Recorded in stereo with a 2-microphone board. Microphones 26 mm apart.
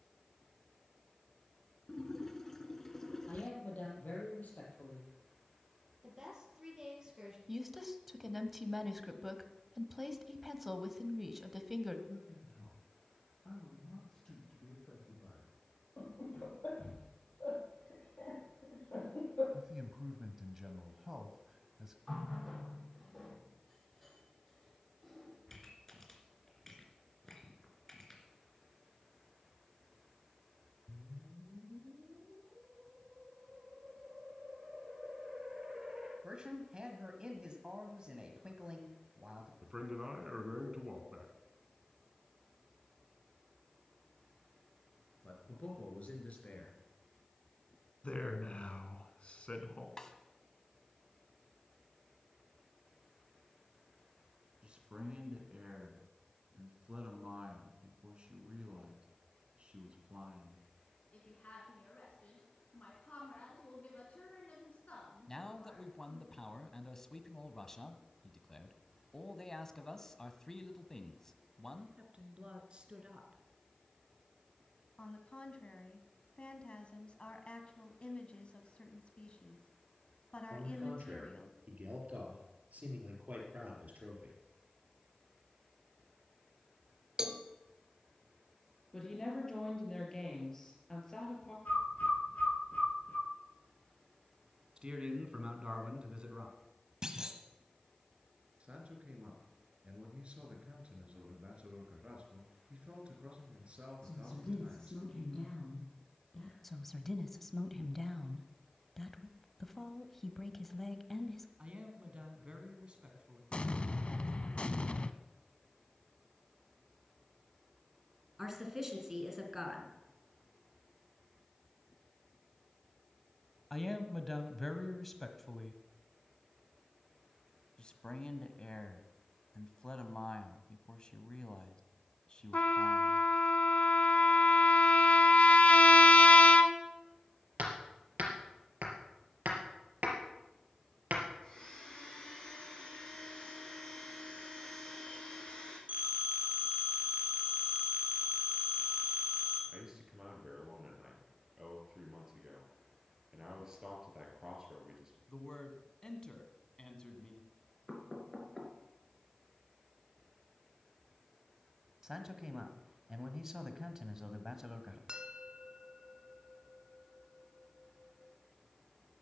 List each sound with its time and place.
1.9 s a splash: 15° left (ahead or behind), 1.0 m
3.3 s a man speaking: 80° left, 6.5 m
6.0 s a woman speaking: 20° right (ahead or behind), 4.5 m
7.5 s a woman speaking: 5° right (ahead or behind), 1.3 m
12.1 s a man speaking: 35° left (ahead or behind), 6.5 m
16.0 s laughter: 65° left (ahead or behind), 6 m
19.5 s a man speaking: 15° right (ahead or behind), 1.2 m
22.1 s a running tap: 5° left (ahead or behind), 6 m
25.5 s a pop: 20° left (ahead or behind), 2.5 m
30.9 s a whoosh: 25° right (ahead or behind), 3 m
36.2 s a man speaking: 35° right (ahead or behind), 1.5 m
39.6 s a man speaking: 25° right (ahead or behind), 2.5 m
45.2 s a man speaking: 60° left (ahead or behind), 4 m
48.0 s a man speaking: 50° left (ahead or behind), 2 m
50.0 s a snare drum: 25° left (ahead or behind), 1.5 m
54.6 s a man speaking: 40° right (ahead or behind), 3 m
61.1 s a woman speaking: 60° left (ahead or behind), 3 m
65.3 s a man speaking: 20° left (ahead or behind), 1.3 m
72.0 s a woman speaking: 35° right (ahead or behind), 2.5 m
75.0 s a woman speaking: 45° left (ahead or behind), 2.0 m
80.5 s a man speaking: 75° right (ahead or behind), 4.5 m
87.2 s a cowbell: 25° right (ahead or behind), 1.0 m
88.9 s a woman speaking: 20° left (ahead or behind), 4.5 m
91.7 s a bird: 70° left (ahead or behind), 1.7 m
94.8 s a man speaking: 35° right (ahead or behind), 2.5 m
97.0 s a clunk: 25° right (ahead or behind), 1.3 m
98.6 s a man speaking: 45° right (ahead or behind), 3.5 m
104.0 s a woman speaking: 30° left (ahead or behind), 3 m
106.6 s a woman speaking: 5° left (ahead or behind), 1.0 m
111.6 s a man speaking: 45° right (ahead or behind), 2.5 m
113.5 s an explosion: 45° left (ahead or behind), 0.6 m
118.4 s a woman speaking: 15° right (ahead or behind), 3 m
123.7 s a man speaking: 5° left (ahead or behind), 1.1 m
127.8 s a man speaking: 35° left (ahead or behind), 1.2 m
132.5 s a trumpet: 60° left (ahead or behind), 0.8 m
137.6 s hammering: 75° right (ahead or behind), 4 m
141.4 s a blender: 35° left (ahead or behind), 3 m
145.9 s a phone ringing: 70° right (ahead or behind), 2.5 m
149.7 s a man speaking: 20° right (ahead or behind), 4.5 m
155.3 s a man speaking: 25° left (ahead or behind), 1.7 m
157.9 s knocking: 5° left (ahead or behind), 2.5 m
162.0 s a man speaking: 20° right (ahead or behind), 1.5 m
165.1 s a bell: 35° right (ahead or behind), 1.3 m